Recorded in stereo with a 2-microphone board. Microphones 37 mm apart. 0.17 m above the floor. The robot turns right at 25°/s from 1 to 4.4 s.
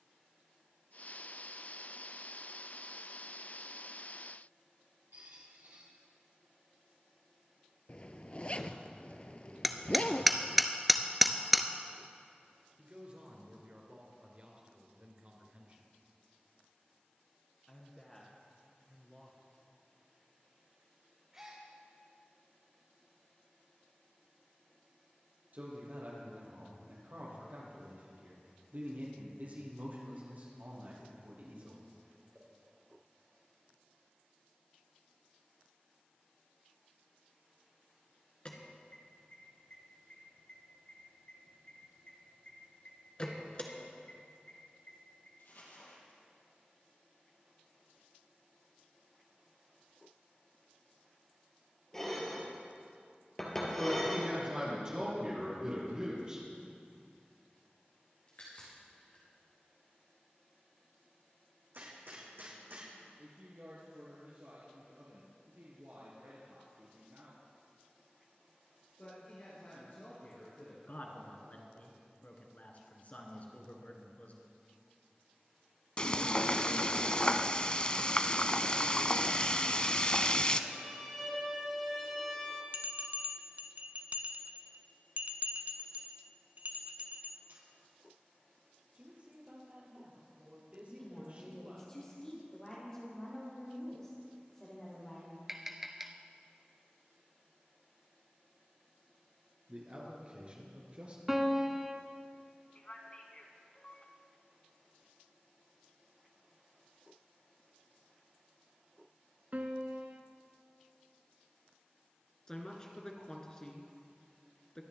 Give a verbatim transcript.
goes on where we are balked by the obstacles of incomprehension. I am bad. I am lost. So with your bad uncle at home, and Carl forgot the little figure, leaving it in busy motionlessness all night before the easel. Tell Peter a bit of news. A few yards further aside from the oven is a wide red-hot gaping mouth. But he had time to tell Peter a bit of... God will not let me, broke at last from Sonia's overburdened bosom. Or busy you know, Shady, it's too steep. The wagons will run over the mules, said another wagoner. The application of justice. It must be true. So much for the quantity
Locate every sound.
5.1 s a squeak: 60° right (ahead or behind), 4 m
7.9 s a zipper: 35° left (ahead or behind), 0.6 m
9.6 s hammering: 5° right (ahead or behind), 0.8 m
12.8 s a man speaking: 30° right (ahead or behind), 3 m
17.7 s a man speaking: 15° left (ahead or behind), 1.6 m
21.3 s a gasp: 20° right (ahead or behind), 4 m
25.5 s a man speaking: 55° right (ahead or behind), 4.5 m
32.4 s a pop: 45° right (ahead or behind), 2.5 m
38.5 s an alarm: 35° left (ahead or behind), 1.7 m
45.4 s crumpling: 65° left (ahead or behind), 3 m
51.9 s dishes clattering: 10° left (ahead or behind), 3 m
53.8 s a man speaking: 25° right (ahead or behind), 5.5 m
58.3 s a crack: 40° left (ahead or behind), 5 m
61.7 s a gunshot: 80° right, 4 m
63.2 s a man speaking: 60° right (ahead or behind), 2.5 m
69.0 s a man speaking: 40° left (ahead or behind), 3.5 m
70.9 s a man speaking: 45° left (ahead or behind), 2 m
76.0 s frying: 30° left (ahead or behind), 0.6 m
80.7 s a violin: 5° left (ahead or behind), 3.5 m
82.7 s a bell: 45° right (ahead or behind), 0.8 m
87.5 s a camera shutter: 75° right (ahead or behind), 3 m
89.0 s a woman speaking: 40° right (ahead or behind), 4 m
90.9 s a woman speaking: 15° left (ahead or behind), 5 m
95.5 s tapping: 10° right (ahead or behind), 0.9 m
99.7 s a man speaking: 35° right (ahead or behind), 3 m
101.3 s a piano: 10° right (ahead or behind), 1.0 m
102.8 s a man speaking: 35° left (ahead or behind), 1.3 m
109.5 s a piano: 55° right (ahead or behind), 1.0 m
112.5 s a woman speaking: 20° left (ahead or behind), 1.9 m